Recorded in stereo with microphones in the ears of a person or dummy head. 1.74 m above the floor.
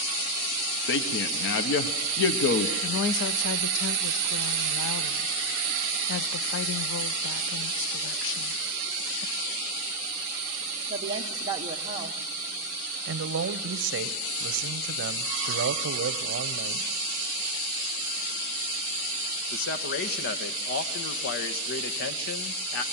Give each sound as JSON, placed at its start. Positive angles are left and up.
{"t": 0.9, "sound": "a man speaking", "side_deg": 65, "distance_m": 1.4}
{"t": 2.8, "sound": "a woman speaking", "side_deg": 60, "distance_m": 0.7}
{"t": 10.9, "sound": "a woman speaking", "side_deg": -20, "distance_m": 1.1}
{"t": 13.1, "sound": "a man speaking", "side_deg": -55, "distance_m": 0.9}
{"t": 19.5, "sound": "a man speaking", "side_deg": 55, "distance_m": 1.4}